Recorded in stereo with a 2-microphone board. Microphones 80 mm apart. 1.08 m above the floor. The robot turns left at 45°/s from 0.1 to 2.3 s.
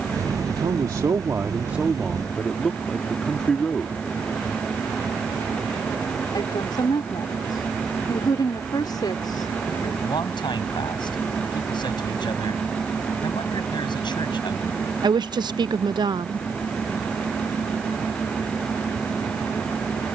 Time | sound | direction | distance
0.5 | a man speaking | 105° right | ?
6.3 | a woman speaking | 65° left (ahead or behind) | ?
10.0 | a man speaking | 75° left (ahead or behind) | ?
15.0 | a woman speaking | 65° right (ahead or behind) | ?